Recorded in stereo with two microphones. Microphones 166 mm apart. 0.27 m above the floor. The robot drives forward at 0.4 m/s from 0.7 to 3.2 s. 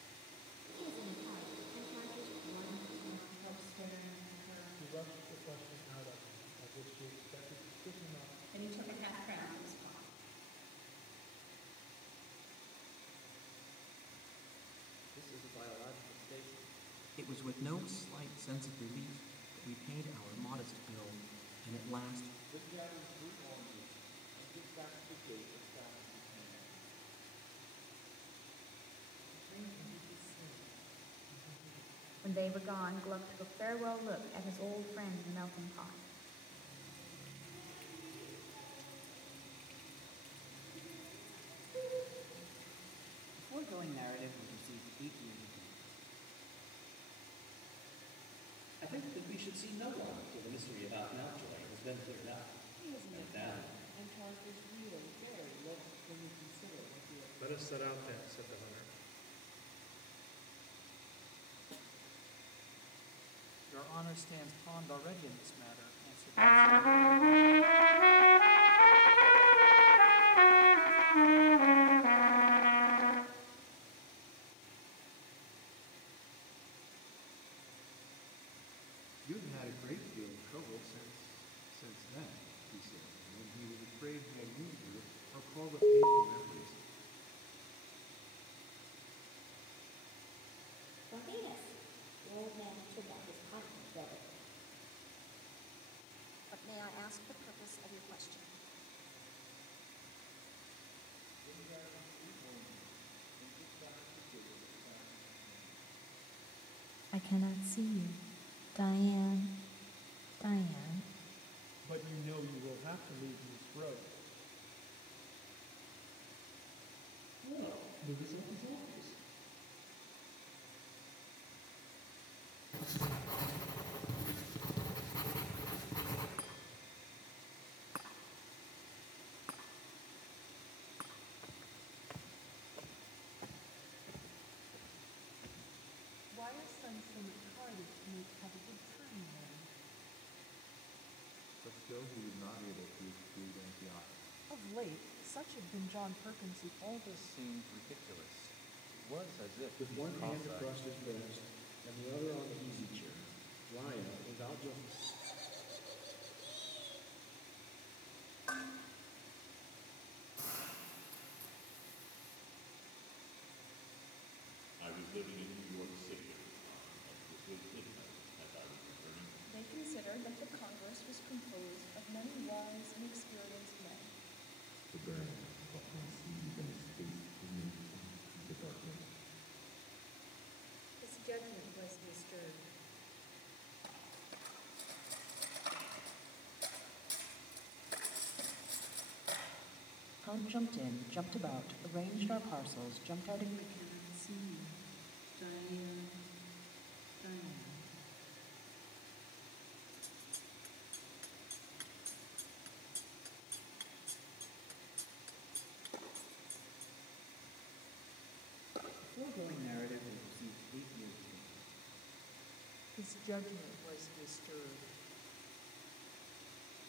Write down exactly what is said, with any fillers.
And he took a half crown from his pocket. This is a biological station. It was with no slight sense of relief that we paid our modest bill, and at last... This gathers fruit on you, and get back to the gate as fast as you can. When they were gone, Gluck took a farewell look at his old friend, the melting pot. The foregoing narrative was received eight years ago. I think that we should see no one until the mystery about Mountjoy has been cleared up. He is no doubt, and Tark is really very local when you consider what he is. Let us set out then, said the hunter. Your honor stands pawned already in this matter, answered You've had a great deal of trouble since since then, he said, when he was afraid he had moved you or called up painful memories. Martinez, the old man took out his pipe and filled it. But may I ask the purpose of your question? I cannot see you. Diane, Diane. But you know you will have to leave this road. Well, the result is obvious. Why are sons so much harder to make have a good time then? But still he was not able to exclude Antioch. Of late, such had been John Perkins. All this seemed ridiculous. It was as if with one hand across his breast and the other on the easy chair, Ryan, without just I was living in New York City. They considered that the Congress was composed of many wise and experienced men. The Baron often sees in his face the darkness. His judgment was disturbed. Tom jumped in, jumped about, arranged our parcels, jumped out and we cannot see you. Diane. Diane. The foregoing narrative was received eight years ago. His judgment was disturbed.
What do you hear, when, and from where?
0.7 s a woman speaking: 35° right (ahead or behind), 3 m; by 2.3 s 30° right (ahead or behind), 3.5 m
2.4 s a woman speaking: 65° right (ahead or behind), 9 m
4.7 s a man speaking: 15° left (ahead or behind), 5 m
8.5 s a woman speaking: 80° right, 6.5 m
15.2 s a man speaking: 20° left (ahead or behind), 4 m
17.2 s a man speaking: centre (ahead or behind), 2.5 m
22.5 s a man speaking: 25° right (ahead or behind), 6 m
29.3 s a woman speaking: 75° right (ahead or behind), 4 m
32.2 s a woman speaking: 20° right (ahead or behind), 1.6 m
36.5 s a running tap: 45° right (ahead or behind), 5 m
43.4 s a man speaking: 50° right (ahead or behind), 2 m
48.8 s a man speaking: 70° right (ahead or behind), 7 m
52.8 s a woman speaking: 30° right (ahead or behind), 5.5 m
57.4 s a man speaking: 60° left (ahead or behind), 2.5 m
61.7 s a snare drum: 35° right (ahead or behind), 3.5 m
63.7 s a man speaking: 25° left (ahead or behind), 1.1 m
66.4 s a trumpet: 55° left (ahead or behind), 0.9 m
79.2 s a man speaking: 15° right (ahead or behind), 3.5 m
85.8 s an alarm: 25° left (ahead or behind), 1.2 m
91.1 s a woman speaking: 30° right (ahead or behind), 7.5 m
96.5 s a woman speaking: 20° left (ahead or behind), 1.2 m
101.4 s a man speaking: 60° right (ahead or behind), 6.5 m
107.1 s a woman speaking: 25° left (ahead or behind), 1.0 m
111.8 s a woman speaking: 50° right (ahead or behind), 1.3 m
117.4 s a woman speaking: 75° right (ahead or behind), 5.5 m
122.7 s writing: 20° left (ahead or behind), 5.5 m
126.4 s a chime: 20° right (ahead or behind), 2.5 m
131.4 s footsteps: 25° left (ahead or behind), 1.3 m; by 135.6 s 85° right, 2.5 m
136.3 s a woman speaking: 20° right (ahead or behind), 1.7 m
141.6 s a man speaking: 15° left (ahead or behind), 2.5 m
144.5 s a woman speaking: 15° right (ahead or behind), 1.1 m
146.8 s a man speaking: 20° right (ahead or behind), 1.1 m
149.8 s a man speaking: 10° left (ahead or behind), 4.5 m
154.9 s laughter: 45° right (ahead or behind), 4 m
158.5 s dishes clattering: 5° left (ahead or behind), 8 m
160.4 s a hiss: 20° right (ahead or behind), 7 m
164.8 s a man speaking: 55° right (ahead or behind), 8.5 m
169.5 s a woman speaking: 35° left (ahead or behind), 1.5 m
174.9 s a man speaking: 15° left (ahead or behind), 5 m
181.0 s a woman speaking: 65° left (ahead or behind), 2.5 m
183.8 s cutlery clinking: 75° right (ahead or behind), 5 m
190.2 s a woman speaking: 10° right (ahead or behind), 1.3 m
193.6 s a woman speaking: 70° right (ahead or behind), 3 m
199.9 s scissors: 15° right (ahead or behind), 1.5 m
205.9 s chopping: 70° right (ahead or behind), 6.5 m
209.0 s a man speaking: 60° right (ahead or behind), 4.5 m
213.0 s a woman speaking: 25° left (ahead or behind), 1.5 m